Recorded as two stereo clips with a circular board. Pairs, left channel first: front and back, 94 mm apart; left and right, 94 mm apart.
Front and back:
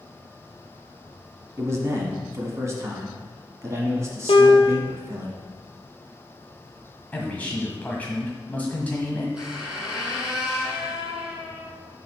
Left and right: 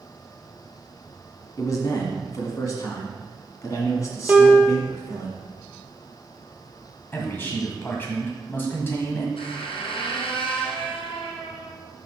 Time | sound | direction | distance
1.6 | a man speaking | 135° left | 1.5 m
4.3 | a piano | 20° right | 0.9 m
7.1 | a man speaking | 55° left | 1.6 m
9.4 | a squeak | 105° left | 1.8 m